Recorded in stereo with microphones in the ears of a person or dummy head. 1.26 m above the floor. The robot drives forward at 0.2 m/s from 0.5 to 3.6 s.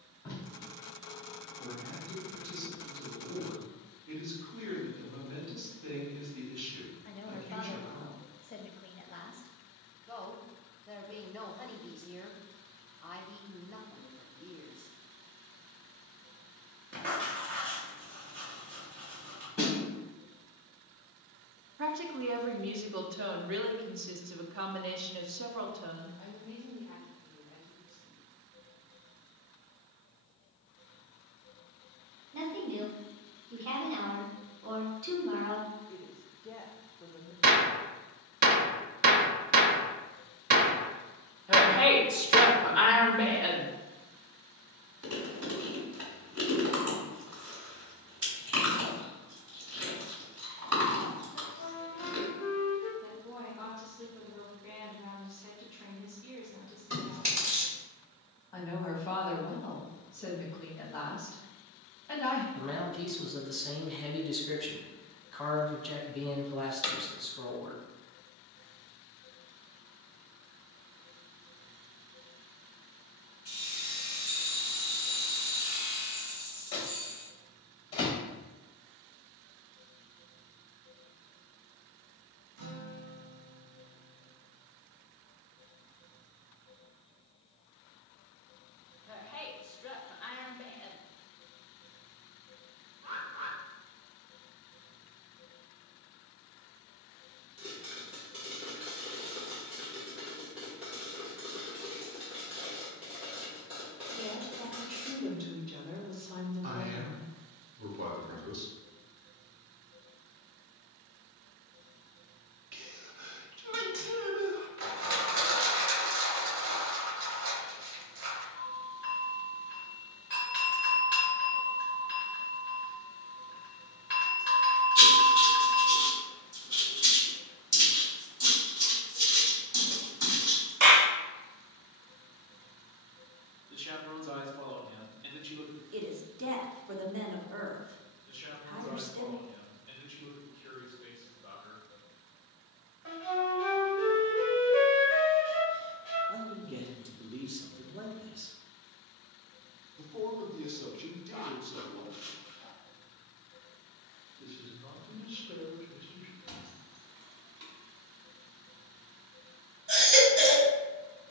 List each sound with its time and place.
0.2 s tape being pulled: 15° left (ahead or behind), 1.1 m
1.6 s a man speaking: 35° right (ahead or behind), 1.6 m; by 8.1 s 30° right (ahead or behind), 2.0 m
7.0 s a woman speaking: 35° left (ahead or behind), 0.6 m
10.1 s a woman speaking: centre (ahead or behind), 0.5 m
16.9 s writing: 50° right (ahead or behind), 0.9 m
19.6 s a snare drum: 10° left (ahead or behind), 1.9 m
21.8 s a woman speaking: 65° right (ahead or behind), 0.6 m
26.2 s a woman speaking: 20° left (ahead or behind), 0.8 m
32.3 s a woman speaking: 20° right (ahead or behind), 1.6 m
35.9 s a woman speaking: 15° left (ahead or behind), 0.5 m
37.4 s a gunshot: 45° right (ahead or behind), 0.6 m
41.5 s a woman speaking: 5° right (ahead or behind), 0.8 m
45.0 s chewing: 60° right (ahead or behind), 1.5 m
51.4 s a flute: 30° left (ahead or behind), 0.9 m
53.0 s a woman speaking: 5° right (ahead or behind), 0.7 m
56.9 s chewing: 25° right (ahead or behind), 1.8 m
58.5 s a woman speaking: 15° left (ahead or behind), 1.2 m
62.5 s a man speaking: centre (ahead or behind), 0.8 m
66.8 s hammering: 10° left (ahead or behind), 0.7 m
73.5 s keys jangling: 25° left (ahead or behind), 1.6 m
76.7 s a microwave: 25° left (ahead or behind), 0.7 m
82.6 s a guitar: 80° right, 0.9 m
89.1 s a woman speaking: 5° left (ahead or behind), 0.8 m
93.0 s a bird: 35° right (ahead or behind), 1.7 m
97.6 s a pop: 5° right (ahead or behind), 1.6 m
104.1 s a woman speaking: 45° right (ahead or behind), 1.4 m
106.6 s a man speaking: 35° right (ahead or behind), 0.7 m
112.7 s a sneeze: 60° right (ahead or behind), 0.8 m
114.8 s crushing: 70° right (ahead or behind), 0.8 m
118.6 s a doorbell: 10° right (ahead or behind), 1.3 m
125.0 s writing: 20° right (ahead or behind), 1.0 m
130.8 s a clap: 55° right (ahead or behind), 0.8 m
133.7 s a man speaking: 30° right (ahead or behind), 0.6 m
135.9 s a woman speaking: 70° right (ahead or behind), 0.8 m
138.2 s a man speaking: 20° right (ahead or behind), 2.0 m
143.1 s a flute: centre (ahead or behind), 1.2 m
146.3 s a man speaking: 25° right (ahead or behind), 0.5 m
150.0 s a man speaking: 40° right (ahead or behind), 0.8 m
151.3 s a zipper: 10° left (ahead or behind), 1.0 m
154.4 s a man speaking: 5° right (ahead or behind), 1.7 m
156.4 s a thud: 45° right (ahead or behind), 0.9 m
159.9 s a baby crying: 60° right (ahead or behind), 1.6 m